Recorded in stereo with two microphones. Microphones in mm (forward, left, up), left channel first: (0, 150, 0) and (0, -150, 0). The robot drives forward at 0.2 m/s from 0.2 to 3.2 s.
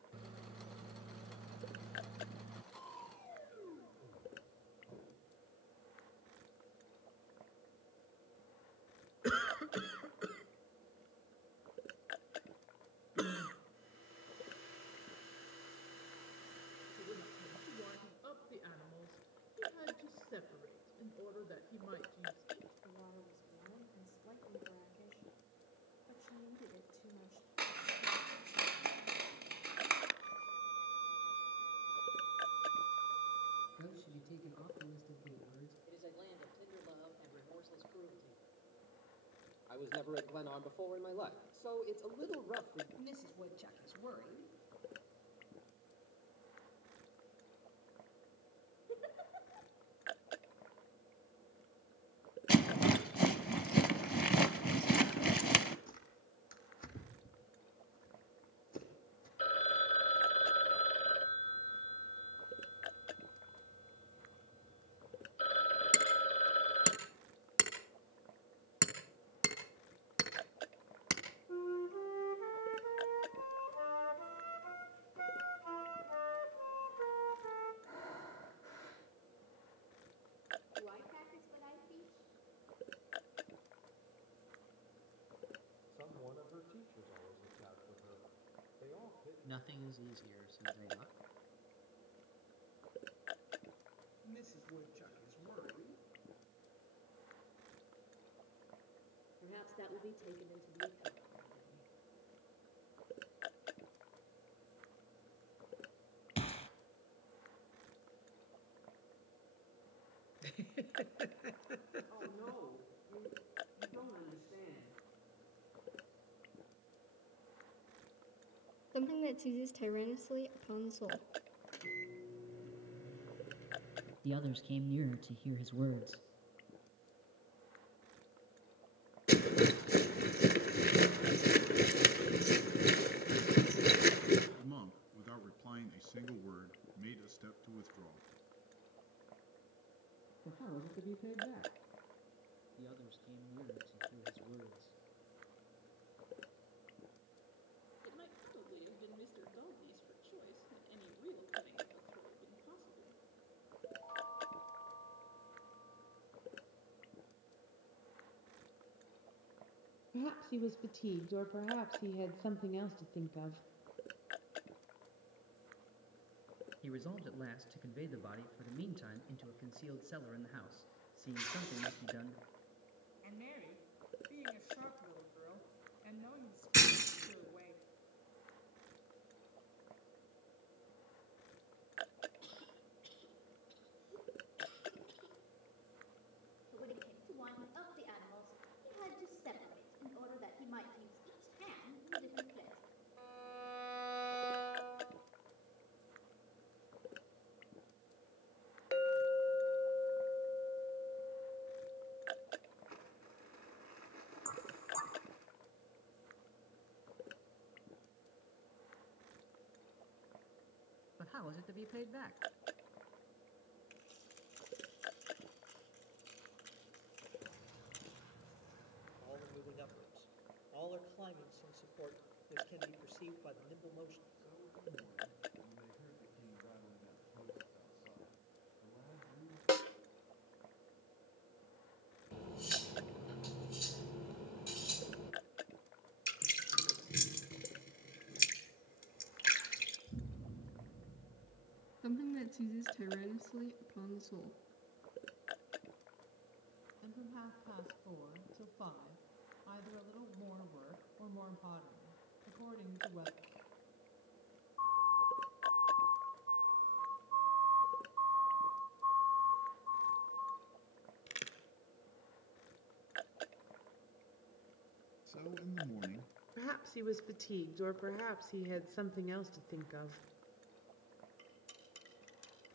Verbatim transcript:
Up the animals, he had to separate in order that he might use it. The water was warm and slightly brackish, but she needed it too much. Goats should be taken off the list of game birds. It is a land of tender love and remorseless cruelty. I was never at Glenarm before in my life, so it's a little rough for... Missus Woodchuck is worried. One of her teachers always looked out for her. They all picked... Nothing's easier, Sunday night. Missus Woodchuck is worried. Perhaps that will be taken into the account one day. Oh no, you, you don't understand. Something that seizes tyrannously upon the soul. The others came nearer to hear his words. The monk, without replying a single word, made a step to withdraw. But how is it to be paid back? The others came nearer to hear his words. It might probably have been Mister Dalgee's choice had any real cutting of the throat been possible. Perhaps he was fatigued, or perhaps he had something else to think of. He resolved at last to convey the body for the meantime into a concealed cellar in the house, seeing something must be done. And Mary, being a sharp little girl, and knowing the spot stood away. But when it came to winding up the animals, he had to separate in order that he might use each hand in a different place. But how is it to be paid back? All are moving upwards. All are climbing some support, as can be perceived by the nimble motion. So in the morning, when they heard the king rattling at posts outside, the lad drew up. Something that seizes tyrannously upon the soul. And from half past four till five, either a little more work or more pottering, according to weather. So in the morning, perhaps he was fatigued, or perhaps he had something else to think of.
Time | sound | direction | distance
0.1 | a microwave | 15° right (ahead or behind) | 1.1 m
2.7 | crushing | 5° left (ahead or behind) | 4.5 m
9.2 | a cough | centre (ahead or behind) | 1.1 m
13.7 | a hair dryer | 40° left (ahead or behind) | 9.5 m
17.0 | a woman speaking | 15° left (ahead or behind) | 1.8 m
22.8 | a woman speaking | 25° left (ahead or behind) | 5.5 m
27.6 | scissors | 30° right (ahead or behind) | 1.1 m
30.2 | a violin | 35° left (ahead or behind) | 2.5 m
33.8 | a man speaking | 60° left (ahead or behind) | 7 m
35.9 | a man speaking | 70° left (ahead or behind) | 5 m
39.7 | a man speaking | 5° left (ahead or behind) | 3 m
43.0 | a woman speaking | 55° left (ahead or behind) | 4.5 m
48.9 | a giggle | 45° left (ahead or behind) | 2.5 m
52.5 | a rattle | 35° left (ahead or behind) | 1.0 m
55.9 | tearing paper | 25° left (ahead or behind) | 4.5 m
59.4 | a phone ringing | 25° left (ahead or behind) | 0.8 m
65.9 | hammering | 35° right (ahead or behind) | 4 m
71.5 | a flute | 65° left (ahead or behind) | 3 m
77.8 | breathing | 10° left (ahead or behind) | 8 m
80.8 | a woman speaking | 65° left (ahead or behind) | 8.5 m
85.9 | a man speaking | 5° right (ahead or behind) | 4.5 m
89.4 | a man speaking | 15° right (ahead or behind) | 1.3 m
94.2 | a woman speaking | 55° left (ahead or behind) | 7.5 m
99.4 | a woman speaking | 20° left (ahead or behind) | 2 m
106.4 | a gunshot | 20° left (ahead or behind) | 1.0 m
110.4 | a giggle | 35° left (ahead or behind) | 1.1 m
112.1 | a woman speaking | 70° left (ahead or behind) | 7 m
118.9 | a woman speaking | 25° left (ahead or behind) | 1.1 m
121.7 | a microwave | 10° left (ahead or behind) | 1.7 m
124.2 | a man speaking | 20° right (ahead or behind) | 1.2 m
129.3 | a rattle | 35° left (ahead or behind) | 1.0 m
134.6 | a man speaking | 15° right (ahead or behind) | 1.3 m
140.4 | a man speaking | 40° left (ahead or behind) | 3 m
142.8 | a man speaking | 40° right (ahead or behind) | 3.5 m
148.0 | a woman speaking | 40° left (ahead or behind) | 4.5 m
153.8 | a chime | 25° left (ahead or behind) | 4 m
160.1 | a woman speaking | 35° left (ahead or behind) | 3 m
166.8 | a man speaking | 5° right (ahead or behind) | 1.9 m
171.3 | tearing paper | 5° left (ahead or behind) | 8 m
173.2 | a woman speaking | 30° right (ahead or behind) | 6 m
176.7 | breaking glass | 10° right (ahead or behind) | 0.6 m
182.4 | a cough | 20° left (ahead or behind) | 7.5 m
186.7 | a woman speaking | 25° left (ahead or behind) | 9.5 m
193.2 | a violin | 75° left (ahead or behind) | 6.5 m
198.9 | a clink | 45° left (ahead or behind) | 1.3 m
202.9 | crumpling | 65° left (ahead or behind) | 9.5 m
204.4 | knocking | 30° left (ahead or behind) | 1.9 m
211.2 | a man speaking | 5° right (ahead or behind) | 1.1 m
213.9 | keys jangling | 35° left (ahead or behind) | 5.5 m
217.4 | a bird | 70° left (ahead or behind) | 9 m
219.2 | a man speaking | 55° left (ahead or behind) | 3 m
224.3 | a man speaking | 70° left (ahead or behind) | 6.5 m
229.7 | a snare drum | 60° left (ahead or behind) | 1.2 m
232.3 | cutlery clinking | 60° left (ahead or behind) | 2.5 m
236.3 | dripping | 30° left (ahead or behind) | 1.6 m
240.1 | an explosion | 55° left (ahead or behind) | 4.5 m
242.0 | a woman speaking | 25° left (ahead or behind) | 1.9 m
247.0 | a woman speaking | 25° right (ahead or behind) | 3.5 m
253.4 | a finger snap | 50° left (ahead or behind) | 9.5 m
254.8 | a siren | 35° right (ahead or behind) | 7.5 m
261.3 | a crack | 20° left (ahead or behind) | 1.6 m
265.3 | a man speaking | 30° left (ahead or behind) | 1.4 m
266.6 | a woman speaking | 10° left (ahead or behind) | 1.4 m
271.4 | cutlery clinking | 55° left (ahead or behind) | 4 m